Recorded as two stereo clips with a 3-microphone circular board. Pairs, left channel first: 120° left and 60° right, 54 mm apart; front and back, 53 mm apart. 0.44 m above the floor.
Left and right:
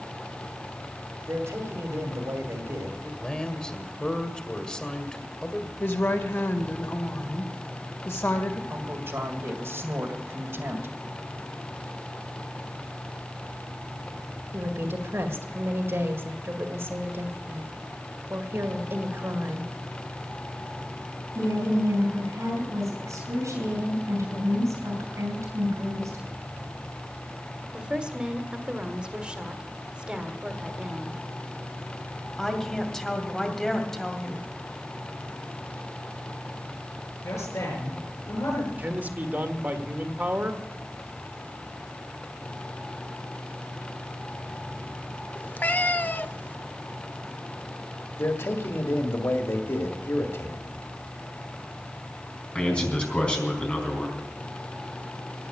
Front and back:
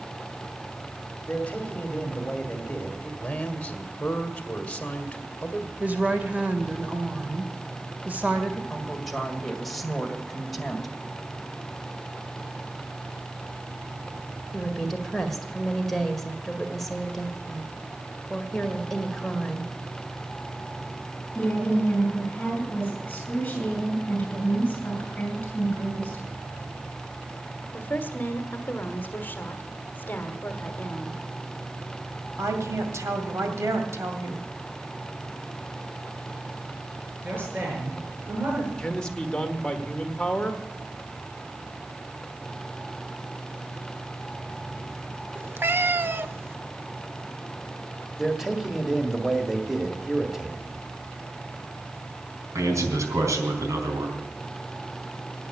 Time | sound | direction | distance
1.3 | a man speaking | 60° right | 2.5 m
3.2 | a man speaking | 55° left | 1.6 m
5.8 | a woman speaking | 135° left | 2.0 m
8.7 | a woman speaking | 85° right | 2 m
14.5 | a woman speaking | 80° right | 2 m
21.4 | a woman speaking | 65° right | 5.5 m
27.7 | a woman speaking | 5° right | 1.5 m
32.4 | a woman speaking | 160° right | 2 m
37.2 | a woman speaking | 135° left | 6.5 m
38.8 | a man speaking | 60° right | 1.5 m
45.4 | a cat meowing | 160° left | 0.5 m
48.2 | a man speaking | 95° left | 1.8 m
52.5 | a man speaking | 170° right | 4 m